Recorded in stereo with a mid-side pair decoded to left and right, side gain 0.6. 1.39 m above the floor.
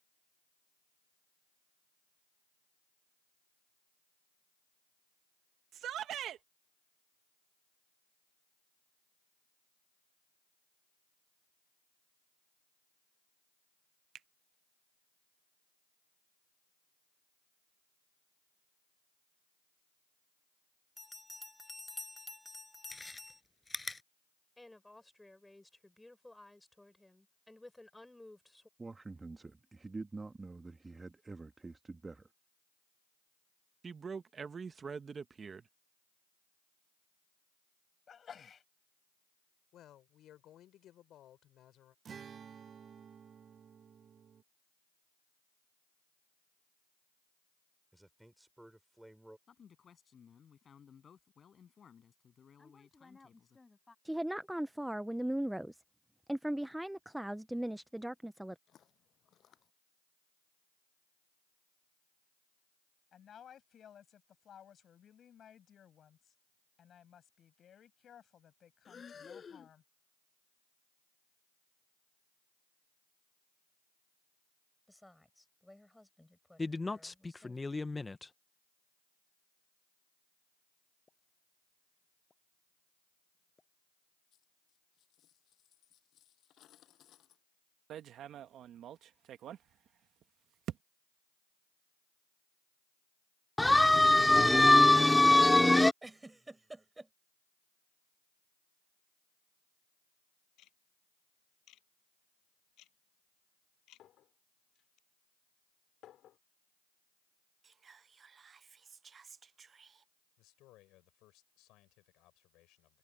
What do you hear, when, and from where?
5.7 s a shout: 55° right
14.2 s a finger snap: 45° right
21.0 s a bell: 5° left
22.9 s chewing: 15° left
24.6 s a woman speaking: 5° left
28.8 s a man speaking: 20° right
33.8 s a man speaking: 30° right
38.1 s a sneeze: 35° left
39.7 s a woman speaking: 55° left
42.0 s a guitar: 40° right
47.9 s a man speaking: 5° right
49.5 s a man speaking: 35° left
52.6 s a woman speaking: 15° left
54.0 s a woman speaking: 5° right
58.7 s footsteps: 45° left
63.1 s a woman speaking: 40° left
68.8 s breathing: 30° left
74.9 s a woman speaking: 5° left
76.6 s a man speaking: 15° left
81.1 s a pop: 20° left
84.3 s a dropped coin: 55° left
87.9 s hammering: 55° right
93.6 s a siren: 5° left
96.0 s a giggle: 15° right
100.6 s ticking: 60° left
104.0 s a clink: 55° left
107.6 s whispering: 30° right
110.4 s a man speaking: 65° left